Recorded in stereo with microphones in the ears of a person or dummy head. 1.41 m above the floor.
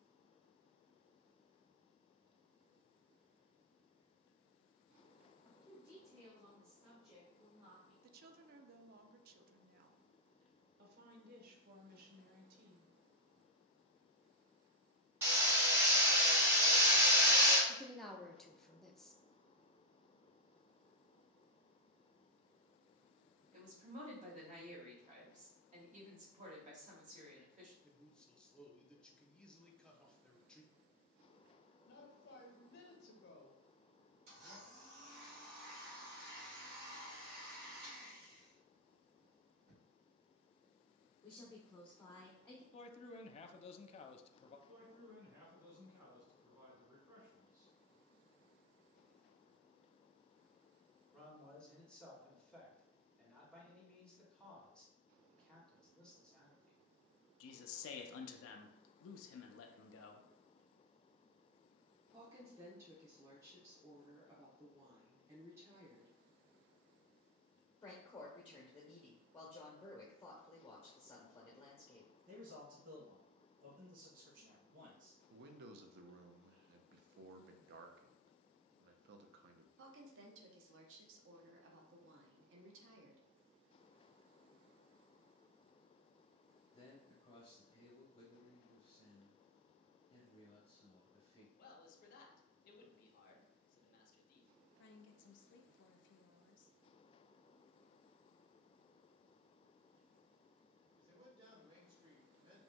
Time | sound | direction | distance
5.5 | a woman speaking | 10° left (ahead or behind) | 0.6 m
8.0 | a woman speaking | 55° right (ahead or behind) | 0.5 m
10.8 | a woman speaking | 55° right (ahead or behind) | 1.0 m
15.2 | hammering | 15° right (ahead or behind) | 1.7 m
17.7 | a woman speaking | centre (ahead or behind) | 0.6 m
23.5 | a woman speaking | 40° right (ahead or behind) | 1.3 m
27.8 | a man speaking | 5° left (ahead or behind) | 0.9 m
31.9 | a woman speaking | 55° left (ahead or behind) | 0.9 m
34.3 | a blender | 65° right (ahead or behind) | 2 m
41.2 | a woman speaking | 15° left (ahead or behind) | 0.7 m
42.7 | a man speaking | 35° left (ahead or behind) | 0.5 m
44.7 | a man speaking | 20° right (ahead or behind) | 1.5 m
51.1 | a man speaking | 5° left (ahead or behind) | 1.7 m
57.4 | a man speaking | 80° left | 0.5 m
62.1 | a woman speaking | 20° right (ahead or behind) | 0.8 m
67.8 | a woman speaking | 10° left (ahead or behind) | 0.8 m
72.3 | a man speaking | 70° right (ahead or behind) | 1.4 m
75.3 | a man speaking | 60° right (ahead or behind) | 0.6 m
79.8 | a woman speaking | 75° right (ahead or behind) | 0.9 m
86.7 | a man speaking | 25° left (ahead or behind) | 0.8 m
91.6 | a man speaking | 55° left (ahead or behind) | 1.1 m
94.8 | a woman speaking | 60° left (ahead or behind) | 0.6 m
101.0 | a man speaking | 25° right (ahead or behind) | 1.2 m